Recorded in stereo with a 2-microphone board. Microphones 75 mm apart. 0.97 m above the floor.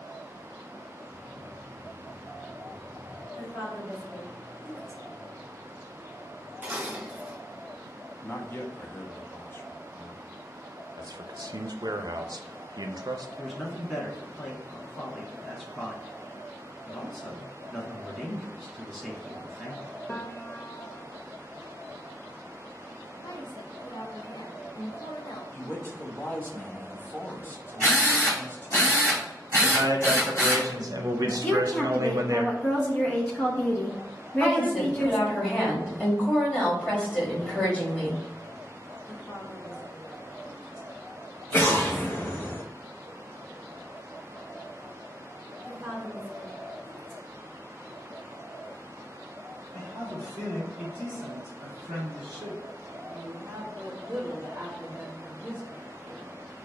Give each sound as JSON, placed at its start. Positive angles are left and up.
{"t": 1.1, "sound": "footsteps", "side_deg": 30, "distance_m": 1.2}
{"t": 3.4, "sound": "a woman speaking", "side_deg": 50, "distance_m": 2.5}
{"t": 6.6, "sound": "dishes clattering", "side_deg": -15, "distance_m": 0.8}
{"t": 8.2, "sound": "a man speaking", "side_deg": 30, "distance_m": 0.7}
{"t": 11.0, "sound": "a man speaking", "side_deg": -65, "distance_m": 0.5}
{"t": 13.4, "sound": "a man speaking", "side_deg": 10, "distance_m": 1.9}
{"t": 20.1, "sound": "a piano", "side_deg": 35, "distance_m": 0.8}
{"t": 23.2, "sound": "a woman speaking", "side_deg": 75, "distance_m": 1.1}
{"t": 25.5, "sound": "a man speaking", "side_deg": 25, "distance_m": 1.3}
{"t": 27.8, "sound": "a drill", "side_deg": 40, "distance_m": 2.5}
{"t": 29.6, "sound": "a man speaking", "side_deg": -55, "distance_m": 0.8}
{"t": 31.4, "sound": "a woman speaking", "side_deg": 20, "distance_m": 0.9}
{"t": 34.4, "sound": "a woman speaking", "side_deg": 20, "distance_m": 2.0}
{"t": 39.1, "sound": "a woman speaking", "side_deg": 60, "distance_m": 1.6}
{"t": 41.5, "sound": "an explosion", "side_deg": 25, "distance_m": 1.0}
{"t": 45.6, "sound": "a woman speaking", "side_deg": -30, "distance_m": 2.0}
{"t": 49.7, "sound": "a man speaking", "side_deg": -10, "distance_m": 1.8}
{"t": 53.1, "sound": "a woman speaking", "side_deg": -20, "distance_m": 1.5}